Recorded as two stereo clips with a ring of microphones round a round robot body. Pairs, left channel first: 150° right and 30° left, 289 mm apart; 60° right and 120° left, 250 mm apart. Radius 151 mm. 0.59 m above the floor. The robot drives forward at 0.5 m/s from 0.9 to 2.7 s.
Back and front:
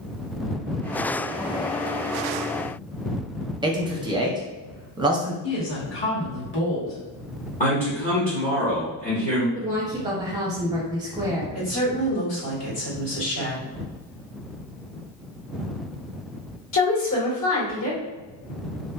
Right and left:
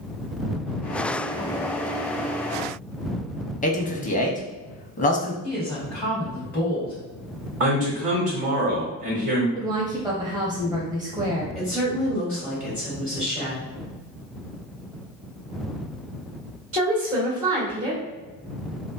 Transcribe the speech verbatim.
eighteen fifty-eight. Last is uncommonly bold. I'm to come tomorrow and hear... Why keep up a house in Berkeley Square? It certainly looks like it, said Missus Shen. Shall we swim or fly, Peter?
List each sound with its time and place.
3.6 s a man speaking: 35° right, 0.6 m
5.4 s a woman speaking: 140° right, 1.1 m
7.6 s a man speaking: 160° left, 1.2 m
9.6 s a woman speaking: 80° left, 0.6 m
11.6 s a woman speaking: 145° right, 2.0 m
16.7 s a woman speaking: 175° right, 1.7 m